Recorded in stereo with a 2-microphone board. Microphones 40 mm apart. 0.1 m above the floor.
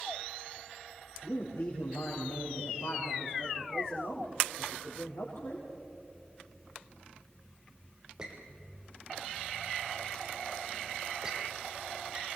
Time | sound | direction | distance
1.2 | a man speaking | 70° left (ahead or behind) | 5.5 m
8.2 | a squeak | 20° right (ahead or behind) | 3 m